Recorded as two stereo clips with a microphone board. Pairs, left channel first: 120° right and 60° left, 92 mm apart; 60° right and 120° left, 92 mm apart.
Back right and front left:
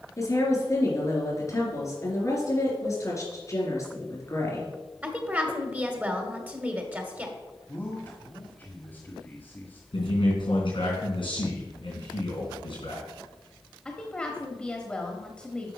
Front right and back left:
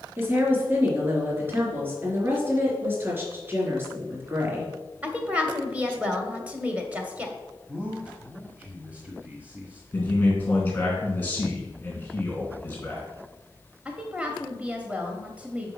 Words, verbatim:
His hair was thinning a little at the temples, and the rest of it was touched generously with gray. I think perhaps it would be as well not to leave it just yet. Then he may plunge back in the sea and heal his back. I think perhaps it would be as well not to leave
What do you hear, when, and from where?
0.2 s a woman speaking: 175° right, 3.5 m
5.0 s a woman speaking: 85° left, 1.4 m
7.7 s a man speaking: 175° right, 1.2 m
9.9 s a man speaking: 125° right, 3.5 m
13.8 s a woman speaking: 175° left, 1.0 m